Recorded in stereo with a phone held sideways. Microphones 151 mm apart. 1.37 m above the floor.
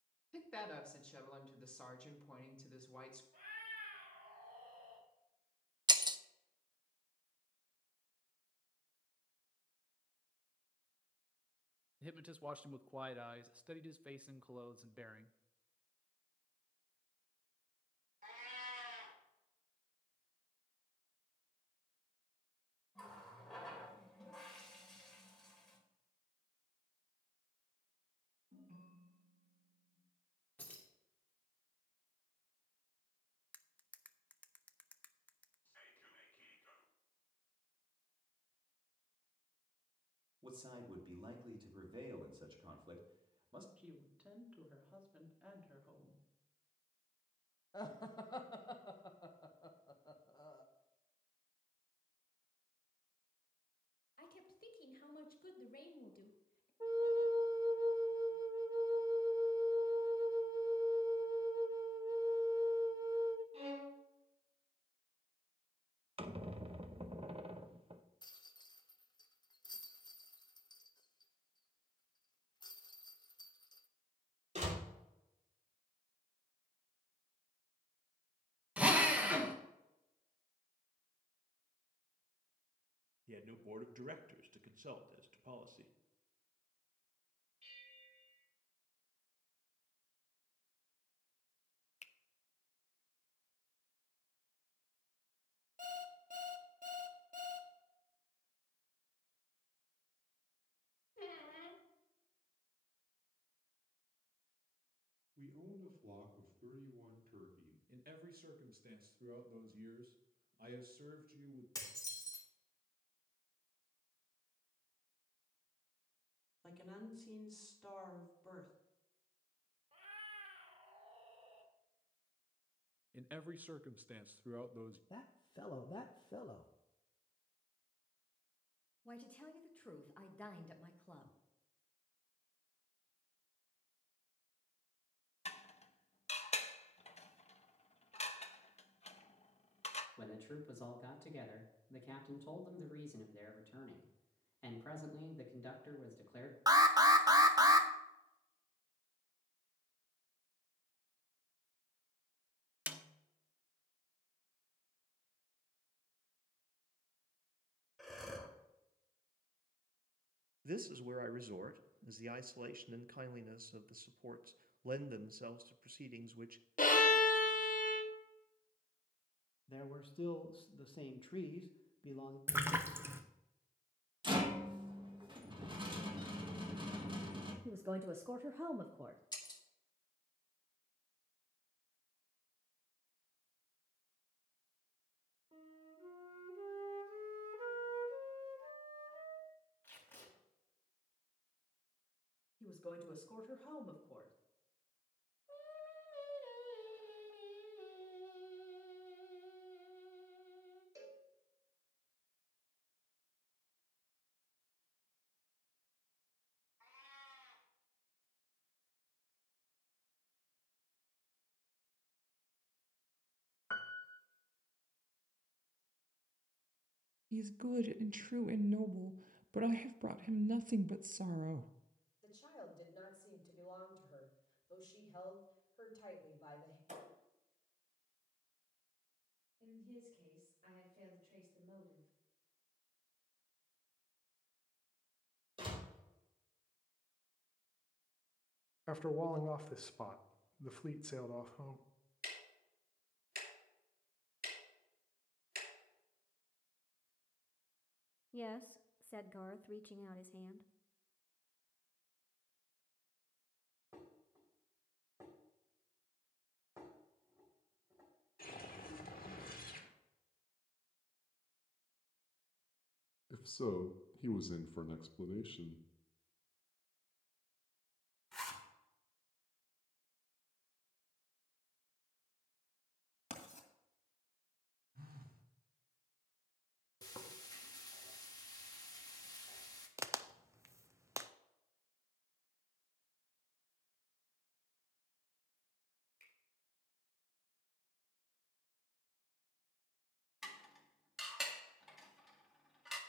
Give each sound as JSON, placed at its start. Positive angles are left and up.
{"t": 0.3, "sound": "a woman speaking", "side_deg": 5, "distance_m": 2.0}
{"t": 3.3, "sound": "a cat meowing", "side_deg": -80, "distance_m": 4.5}
{"t": 5.9, "sound": "breaking glass", "side_deg": -30, "distance_m": 0.6}
{"t": 12.0, "sound": "a man speaking", "side_deg": -10, "distance_m": 0.5}
{"t": 18.2, "sound": "a cat meowing", "side_deg": -65, "distance_m": 3.0}
{"t": 22.9, "sound": "a running tap", "side_deg": 0, "distance_m": 3.5}
{"t": 28.5, "sound": "a ringtone", "side_deg": -60, "distance_m": 5.0}
{"t": 30.6, "sound": "keys jangling", "side_deg": 10, "distance_m": 2.5}
{"t": 33.5, "sound": "cutlery clinking", "side_deg": 10, "distance_m": 0.6}
{"t": 35.6, "sound": "whispering", "side_deg": 10, "distance_m": 2.5}
{"t": 40.4, "sound": "a man speaking", "side_deg": -35, "distance_m": 2.0}
{"t": 43.8, "sound": "a woman speaking", "side_deg": -10, "distance_m": 3.0}
{"t": 47.7, "sound": "laughter", "side_deg": 25, "distance_m": 1.4}
{"t": 54.2, "sound": "a woman speaking", "side_deg": 80, "distance_m": 2.0}
{"t": 56.8, "sound": "a flute", "side_deg": -25, "distance_m": 0.8}
{"t": 63.5, "sound": "a violin", "side_deg": -45, "distance_m": 3.0}
{"t": 66.2, "sound": "a squeak", "side_deg": -40, "distance_m": 0.7}
{"t": 68.2, "sound": "a rattle", "side_deg": 30, "distance_m": 0.7}
{"t": 74.5, "sound": "a door slam", "side_deg": -50, "distance_m": 3.0}
{"t": 78.8, "sound": "a drill", "side_deg": -10, "distance_m": 1.5}
{"t": 83.3, "sound": "a man speaking", "side_deg": -60, "distance_m": 1.2}
{"t": 87.6, "sound": "a bell", "side_deg": -45, "distance_m": 4.0}
{"t": 92.0, "sound": "a finger snap", "side_deg": 50, "distance_m": 0.5}
{"t": 95.8, "sound": "an alarm clock", "side_deg": -60, "distance_m": 1.3}
{"t": 101.2, "sound": "a squeak", "side_deg": 75, "distance_m": 2.0}
{"t": 105.4, "sound": "a man speaking", "side_deg": -70, "distance_m": 2.5}
{"t": 107.9, "sound": "a man speaking", "side_deg": -85, "distance_m": 1.8}
{"t": 111.8, "sound": "dishes clattering", "side_deg": 25, "distance_m": 2.5}
{"t": 116.6, "sound": "a woman speaking", "side_deg": 0, "distance_m": 4.0}
{"t": 119.9, "sound": "a cat meowing", "side_deg": -45, "distance_m": 1.3}
{"t": 123.1, "sound": "a man speaking", "side_deg": -10, "distance_m": 0.6}
{"t": 125.1, "sound": "a man speaking", "side_deg": 30, "distance_m": 0.7}
{"t": 129.1, "sound": "a woman speaking", "side_deg": 10, "distance_m": 1.8}
{"t": 135.4, "sound": "dishes clattering", "side_deg": 45, "distance_m": 0.7}
{"t": 140.2, "sound": "a man speaking", "side_deg": 15, "distance_m": 2.5}
{"t": 146.7, "sound": "an alarm", "side_deg": -25, "distance_m": 1.1}
{"t": 152.9, "sound": "a snare drum", "side_deg": -10, "distance_m": 0.9}
{"t": 158.0, "sound": "breathing", "side_deg": 0, "distance_m": 2.0}
{"t": 160.7, "sound": "a man speaking", "side_deg": -70, "distance_m": 0.7}
{"t": 166.8, "sound": "a violin", "side_deg": 65, "distance_m": 1.0}
{"t": 169.7, "sound": "a man speaking", "side_deg": 35, "distance_m": 1.0}
{"t": 172.5, "sound": "a splash", "side_deg": -15, "distance_m": 0.9}
{"t": 174.2, "sound": "a rattle", "side_deg": -30, "distance_m": 1.5}
{"t": 177.7, "sound": "a woman speaking", "side_deg": -15, "distance_m": 0.7}
{"t": 179.3, "sound": "breaking glass", "side_deg": 30, "distance_m": 1.5}
{"t": 185.5, "sound": "a flute", "side_deg": -40, "distance_m": 2.0}
{"t": 189.8, "sound": "tape being pulled", "side_deg": 15, "distance_m": 4.0}
{"t": 192.6, "sound": "a woman speaking", "side_deg": 10, "distance_m": 2.5}
{"t": 195.5, "sound": "singing", "side_deg": 15, "distance_m": 3.5}
{"t": 200.9, "sound": "a cowbell", "side_deg": -25, "distance_m": 2.5}
{"t": 206.8, "sound": "a cat meowing", "side_deg": -10, "distance_m": 5.0}
{"t": 213.7, "sound": "a piano", "side_deg": 20, "distance_m": 0.9}
{"t": 217.3, "sound": "a woman speaking", "side_deg": -65, "distance_m": 0.5}
{"t": 222.2, "sound": "a woman speaking", "side_deg": 30, "distance_m": 4.0}
{"t": 226.9, "sound": "a thud", "side_deg": -55, "distance_m": 1.8}
{"t": 229.6, "sound": "a woman speaking", "side_deg": -70, "distance_m": 5.5}
{"t": 235.6, "sound": "a door slam", "side_deg": -35, "distance_m": 4.0}
{"t": 238.9, "sound": "a man speaking", "side_deg": 5, "distance_m": 1.0}
{"t": 242.2, "sound": "ticking", "side_deg": -85, "distance_m": 2.5}
{"t": 248.3, "sound": "a woman speaking", "side_deg": 10, "distance_m": 0.5}
{"t": 253.9, "sound": "dishes clattering", "side_deg": -20, "distance_m": 4.0}
{"t": 258.4, "sound": "a whoosh", "side_deg": 75, "distance_m": 2.0}
{"t": 263.3, "sound": "a man speaking", "side_deg": 35, "distance_m": 0.8}
{"t": 268.3, "sound": "a zipper", "side_deg": 0, "distance_m": 2.5}
{"t": 273.3, "sound": "writing", "side_deg": 50, "distance_m": 1.9}
{"t": 274.9, "sound": "a phone buzzing", "side_deg": -80, "distance_m": 1.5}
{"t": 277.0, "sound": "frying", "side_deg": 25, "distance_m": 1.5}
{"t": 280.0, "sound": "a crack", "side_deg": -20, "distance_m": 0.5}
{"t": 286.2, "sound": "a finger snap", "side_deg": -80, "distance_m": 3.5}
{"t": 290.4, "sound": "dishes clattering", "side_deg": 0, "distance_m": 2.0}